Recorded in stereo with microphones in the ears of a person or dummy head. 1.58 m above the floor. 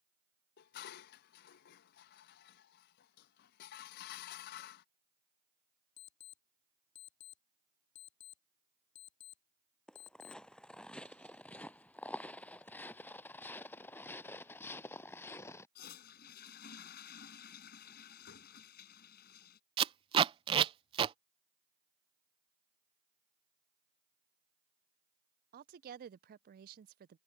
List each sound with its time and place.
0.6 s dishes clattering: 60° left (ahead or behind)
6.0 s an alarm clock: 35° left (ahead or behind)
9.9 s footsteps: centre (ahead or behind); by 15.7 s 15° left (ahead or behind)
15.8 s a toilet flushing: 55° left (ahead or behind)
19.8 s tape being pulled: 30° right (ahead or behind)
25.5 s a woman speaking: 55° right (ahead or behind)